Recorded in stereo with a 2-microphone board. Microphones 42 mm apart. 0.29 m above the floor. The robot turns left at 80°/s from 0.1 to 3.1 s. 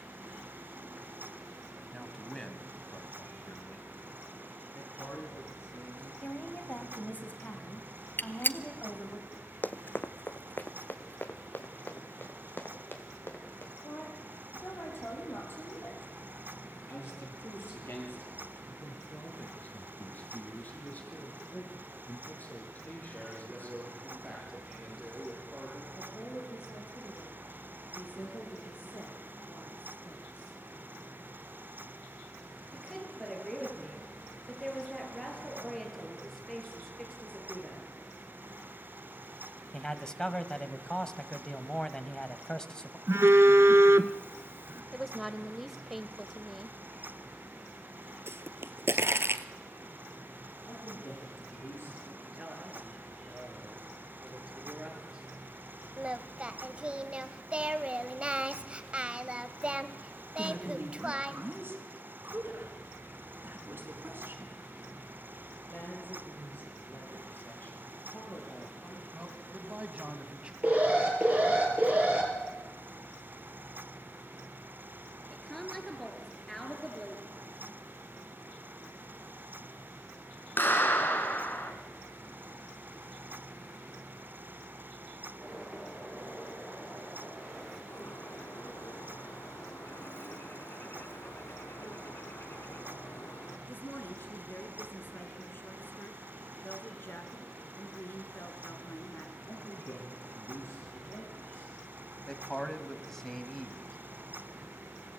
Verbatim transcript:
Now to win. Carrying it back to Missus Patton, I handed it over with... Why, don't I tell you not to read it? I was the proof against it. There was that rascal Oriental with his face as fixed as a Buddha. He had discovered that it would cost a good deal more than he had at first supposed. It was not in the least painful to me. Luca and Tino, they're really nice. I love them. They poop twice. Goodbye, Jonathan. They come like a bolt out of the blue. This morning she was very businesslike in a short skirt, velvet jacket, and green felt outline hat. They parted with the same evening.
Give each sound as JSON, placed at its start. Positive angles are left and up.
{"t": 1.8, "sound": "a man speaking", "azimuth_deg": -155, "distance_m": 1.7}
{"t": 4.7, "sound": "a man speaking", "side_deg": 65, "distance_m": 4.0}
{"t": 6.2, "sound": "a woman speaking", "side_deg": 40, "distance_m": 2.0}
{"t": 8.2, "sound": "a gunshot", "side_deg": 55, "distance_m": 0.8}
{"t": 9.6, "sound": "running footsteps", "side_deg": 45, "distance_m": 0.7}
{"t": 13.8, "sound": "a woman speaking", "side_deg": 60, "distance_m": 8.0}
{"t": 16.9, "sound": "a man speaking", "side_deg": 65, "distance_m": 7.5}
{"t": 18.7, "sound": "a man speaking", "side_deg": 40, "distance_m": 4.5}
{"t": 23.1, "sound": "a man speaking", "side_deg": -15, "distance_m": 5.5}
{"t": 25.9, "sound": "a woman speaking", "side_deg": 55, "distance_m": 7.0}
{"t": 32.7, "sound": "a woman speaking", "side_deg": 5, "distance_m": 7.0}
{"t": 39.7, "sound": "a man speaking", "side_deg": 15, "distance_m": 1.4}
{"t": 43.1, "sound": "a phone buzzing", "side_deg": -85, "distance_m": 0.7}
{"t": 44.9, "sound": "a woman speaking", "side_deg": -5, "distance_m": 0.9}
{"t": 48.3, "sound": "a pop", "side_deg": -75, "distance_m": 1.1}
{"t": 50.6, "sound": "a man speaking", "side_deg": 70, "distance_m": 8.5}
{"t": 52.2, "sound": "a man speaking", "side_deg": -25, "distance_m": 4.0}
{"t": 56.0, "sound": "singing", "side_deg": -30, "distance_m": 1.0}
{"t": 60.4, "sound": "a woman speaking", "side_deg": -55, "distance_m": 4.0}
{"t": 65.7, "sound": "a woman speaking", "side_deg": 45, "distance_m": 6.5}
{"t": 69.1, "sound": "a man speaking", "side_deg": -30, "distance_m": 2.5}
{"t": 70.6, "sound": "an alarm", "side_deg": -35, "distance_m": 6.0}
{"t": 75.3, "sound": "a woman speaking", "side_deg": 5, "distance_m": 4.0}
{"t": 80.6, "sound": "a clap", "side_deg": 55, "distance_m": 3.0}
{"t": 85.4, "sound": "a bird", "side_deg": 10, "distance_m": 10.0}
{"t": 87.9, "sound": "a bird", "side_deg": 70, "distance_m": 2.0}
{"t": 93.7, "sound": "a woman speaking", "side_deg": 55, "distance_m": 3.5}
{"t": 99.5, "sound": "a man speaking", "side_deg": 75, "distance_m": 7.5}
{"t": 102.3, "sound": "a man speaking", "side_deg": 15, "distance_m": 1.3}